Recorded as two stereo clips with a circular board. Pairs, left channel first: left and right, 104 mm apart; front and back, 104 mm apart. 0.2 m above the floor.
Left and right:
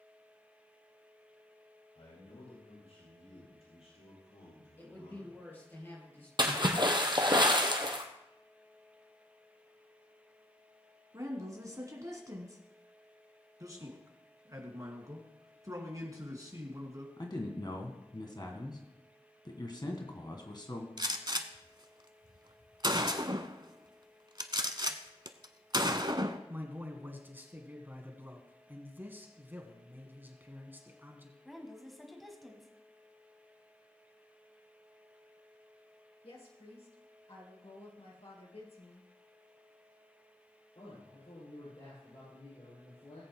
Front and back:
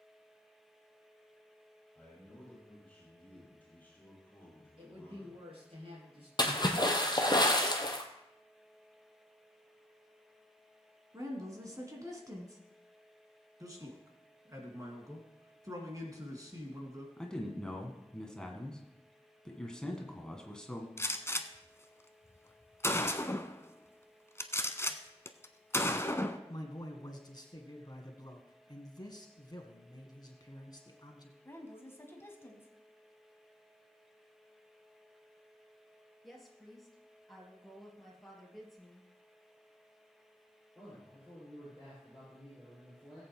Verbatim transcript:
I know what you should do to restore calm. It would be worse to have it destroyed. Randall's is such a distance. Just look, added my uncle, throwing into the sea one of the... I didn't know, Miss Adams, that your Santa Claus was so... My boy was disfigured by the blow, and this villain made his appearance the object... Randall's is such a distance. Yes, priest, I will go if my father bids me. Oh, I thought we were back about the week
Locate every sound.
1.9 s a man speaking: 75° left, 6 m; by 5.4 s 65° left, 3.5 m
4.8 s a woman speaking: 155° left, 4 m
6.4 s a splash: 50° right, 1.5 m
11.1 s a woman speaking: 135° right, 1.8 m
13.6 s a man speaking: 135° right, 2.5 m
17.2 s a man speaking: 80° left, 1.8 m
21.0 s a gunshot: 60° right, 0.7 m
26.5 s a man speaking: 25° right, 1.7 m
31.4 s a woman speaking: straight ahead, 1.5 m
36.2 s a woman speaking: 90° left, 3.5 m
40.8 s a man speaking: 100° left, 6 m